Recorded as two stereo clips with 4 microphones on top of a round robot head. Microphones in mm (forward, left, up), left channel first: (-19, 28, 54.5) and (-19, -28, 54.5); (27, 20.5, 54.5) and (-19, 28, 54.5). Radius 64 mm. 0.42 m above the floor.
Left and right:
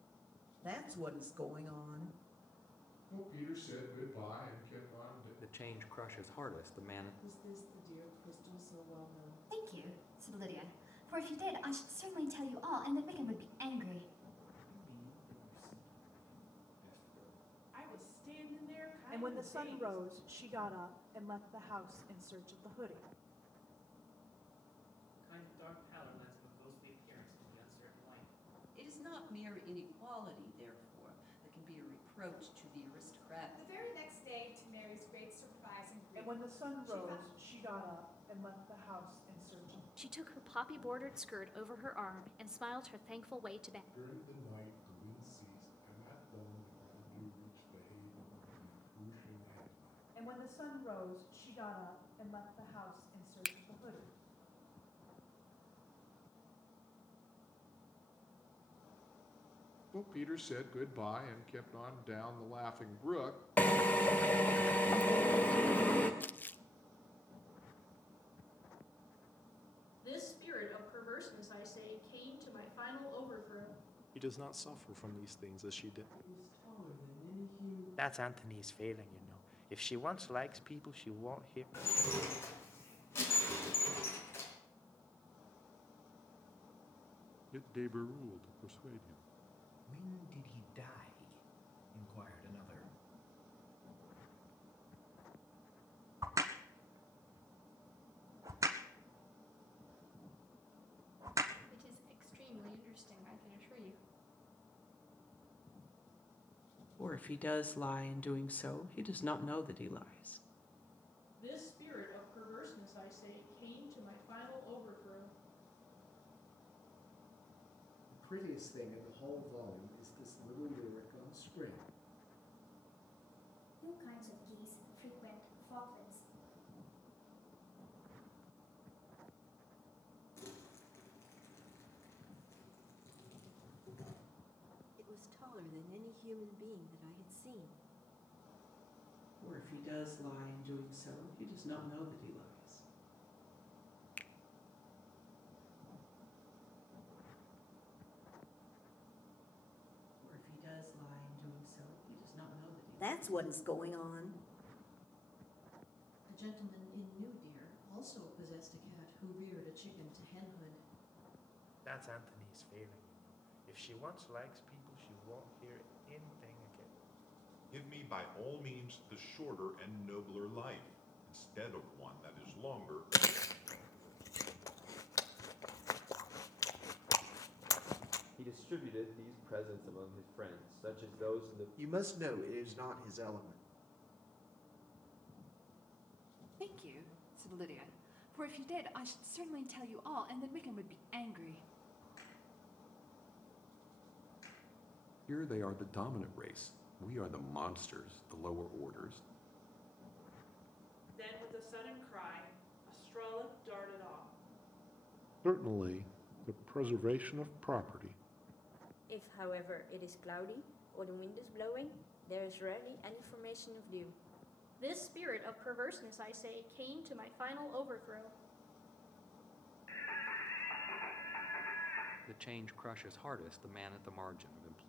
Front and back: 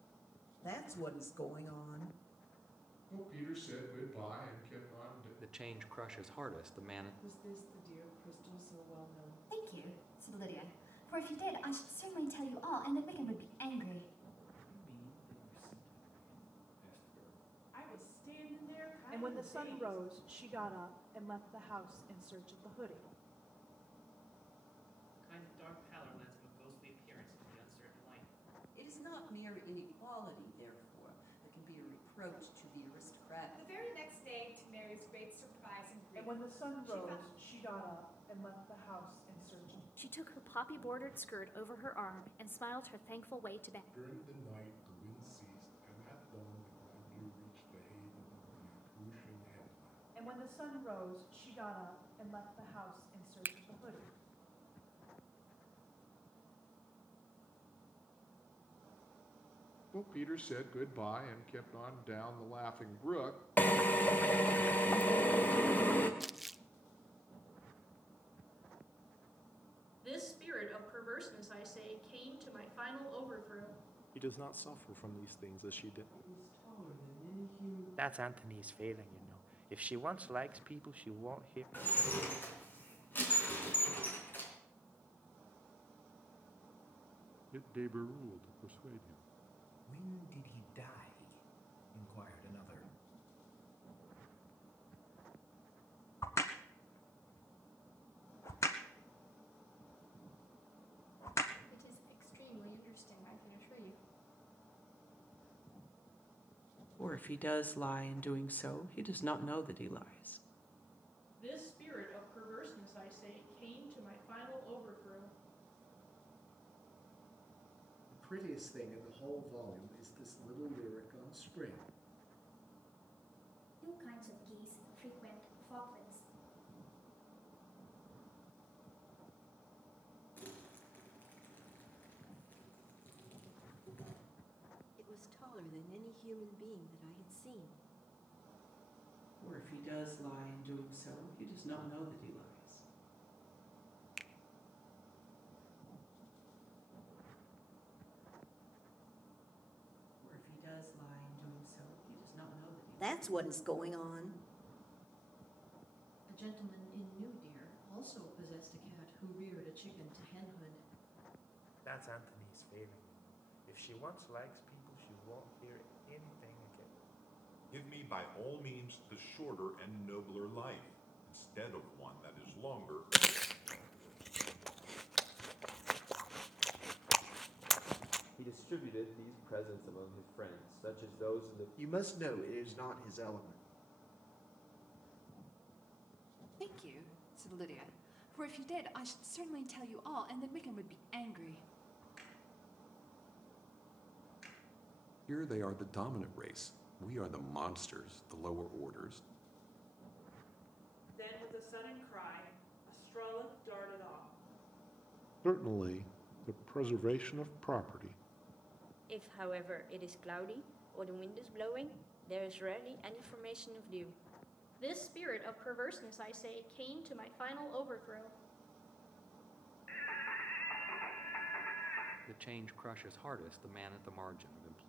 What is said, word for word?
That's what's going on. Well, Peter said goodbye and kept on. The change crushes hardest. The man. Was this the dear Crystal so well known? Thank you, said Lydia. For if you did, I should certainly tell you all, and the vicar would be angry. I was standing there. And when the sun rose, she got up and left the house in search of the hoodie. A kind of dark pallor lends him a ghostly appearance in the uncertain light. It is not mere inequality, therefore, that can be a reproach to the aristocrat. The very next day, to Mary's great surprise and grief, and when the sun rose, she, she got up and left the house in search of. She took her poppy-bordered skirt over her arm and smiled her thankful way to bed. During the night, the wind ceased, and at dawn, the Glanview reached the haven of the Ocean headland. And when the sun rose, she got up and left the house in search of the hoodie. Well, Peter said goodbye and kept on down the Laughing Brook. This spirit of perverseness, I say, came to my final overthrow. He does not suffer from these things as she did. That's Anthony's failing, you know. If she once likes people, she won't hear. Get de Berulle to persuade him. When did he die? Inquired another. It is extremely interesting, I can assure you. Or if he does lie in doing so, he does not know that he lies. This spirit of perverseness, I say, came to my final overthrow. The prettiest thing in the whole volume is this little lyric on spring. Two kinds of geese frequent Falklands. It was taller than any human being that I had seen. Or if he does lie in doing so, he does not know that he lies. Does lie in doing so, he does not know that he That's what is going on. A gentleman in New Deer also possessed a cat who reared a chicken to henhood. That's Anthony's failing, you know. If she once likes people, she won't hear anything again. Give me by all means the shorter and nobler life, instead of one that is longer. He distributed these presents among his friends, such as those in the... You must know it is not his element. Thank you, said Lydia. For if you did, I should certainly tell you all, and then Wickham would be angry. Here they are the dominant race. We are the monsters, the lower orders. Then with a sudden cry, Estrella darted off. Certainly, the preservation of property. If, however, it is cloudy or the wind is blowing, there is rarely any formation of dew. This spirit of perverseness, I say, came to my final overthrow. The change crushes hardest the man at the margin of employment.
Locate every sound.
0.6 s a woman speaking: 30° right, 2 m
3.1 s a man speaking: 75° left, 9 m
5.4 s a man speaking: 100° left, 1.4 m
7.2 s a woman speaking: 60° left, 8 m
9.5 s a woman speaking: 45° right, 3.5 m
14.6 s a man speaking: 50° left, 9.5 m
17.7 s a woman speaking: 5° right, 4.5 m
19.1 s a woman speaking: 125° right, 1.2 m
25.2 s a man speaking: 70° left, 8.5 m
28.8 s a woman speaking: 10° right, 3.5 m
33.6 s a woman speaking: 50° left, 7.5 m
36.1 s a woman speaking: 50° right, 2.5 m
40.0 s a woman speaking: 15° right, 1.1 m
43.9 s a man speaking: 70° left, 9 m
50.1 s a woman speaking: 70° left, 2.5 m
53.5 s a finger snap: 175° right, 0.6 m
59.9 s a man speaking: 10° left, 1.3 m
63.6 s a drill: 35° left, 2.0 m
66.2 s crumpling: 85° left, 0.5 m
70.0 s a woman speaking: 80° left, 5.5 m
74.2 s a man speaking: straight ahead, 0.9 m
76.1 s a woman speaking: 50° left, 8.5 m
78.0 s a man speaking: 160° left, 0.8 m
81.7 s dishes clattering: 40° left, 4 m
87.5 s a man speaking: 165° right, 0.9 m
89.9 s a man speaking: 20° left, 2.5 m
96.2 s a crack: 50° right, 1.0 m
101.7 s a woman speaking: 15° right, 3.5 m
107.0 s a woman speaking: 35° left, 1.3 m
111.4 s a woman speaking: 55° left, 9 m
118.1 s a man speaking: 80° left, 8 m
123.8 s a woman speaking: 60° left, 8.5 m
130.4 s crumpling: 40° left, 4 m
135.0 s a woman speaking: 75° right, 1.5 m
139.4 s a woman speaking: 40° left, 8 m
144.2 s a finger snap: 70° left, 0.6 m
150.2 s a woman speaking: 30° left, 7.5 m
153.0 s a woman speaking: 65° left, 1.6 m
156.3 s a woman speaking: 50° left, 5.5 m
161.8 s a man speaking: 5° left, 2.0 m
167.7 s a man speaking: 20° left, 2.5 m
173.1 s chewing: 75° left, 0.6 m
178.4 s a man speaking: 30° right, 1.3 m
181.8 s a woman speaking: 50° right, 1.6 m
186.6 s a woman speaking: 95° right, 1.5 m
192.0 s a crack: 75° left, 7 m
195.3 s a man speaking: 65° left, 1.3 m
201.1 s a woman speaking: 5° left, 6.5 m
205.4 s a man speaking: 55° right, 0.8 m
209.1 s a woman speaking: 100° left, 1.4 m
214.8 s a woman speaking: 65° right, 1.9 m
219.9 s singing: 40° left, 2.5 m
222.3 s a man speaking: 150° right, 0.9 m